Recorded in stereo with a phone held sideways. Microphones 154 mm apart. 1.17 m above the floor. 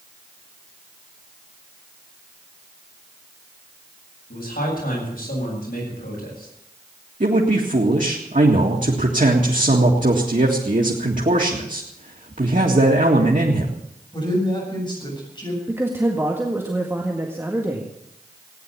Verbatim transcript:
It was high time for someone to make a protest. It would be foolish, I know, to pretend to sum up Dostoevsky as a contortionist, but he has that element in him. But in that instant, Jim... Because Ted Barton was who had fought him that Saturday.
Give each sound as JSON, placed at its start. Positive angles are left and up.
{"t": 4.3, "sound": "a man speaking", "side_deg": 80, "distance_m": 8.5}
{"t": 7.2, "sound": "a man speaking", "side_deg": -60, "distance_m": 1.9}
{"t": 14.1, "sound": "a woman speaking", "side_deg": 30, "distance_m": 7.5}
{"t": 15.7, "sound": "a man speaking", "side_deg": -15, "distance_m": 1.8}